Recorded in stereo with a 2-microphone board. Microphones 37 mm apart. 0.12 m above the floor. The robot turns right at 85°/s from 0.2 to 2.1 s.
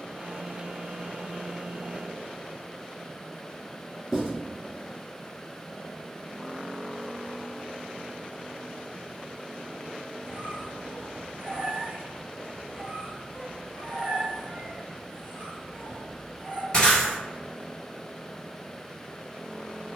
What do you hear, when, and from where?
4.1 s writing: centre (ahead or behind), 1.3 m
10.2 s a squeak: 40° right (ahead or behind), 1.0 m
16.7 s breaking glass: 25° left (ahead or behind), 1.3 m